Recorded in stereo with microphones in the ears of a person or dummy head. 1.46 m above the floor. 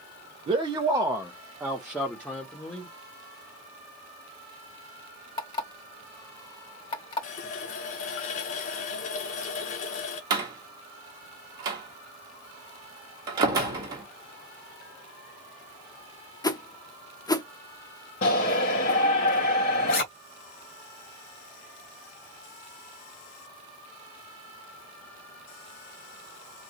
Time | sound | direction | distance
0.5 | a man speaking | 40° right (ahead or behind) | 0.7 m
5.4 | an alarm clock | 25° left (ahead or behind) | 2 m
7.2 | a running tap | 35° left (ahead or behind) | 0.7 m
10.3 | a door slam | 30° right (ahead or behind) | 0.8 m
16.4 | a whoosh | 20° left (ahead or behind) | 0.6 m
18.2 | a shout | 45° left (ahead or behind) | 1.9 m
19.9 | a zipper | 60° left (ahead or behind) | 2 m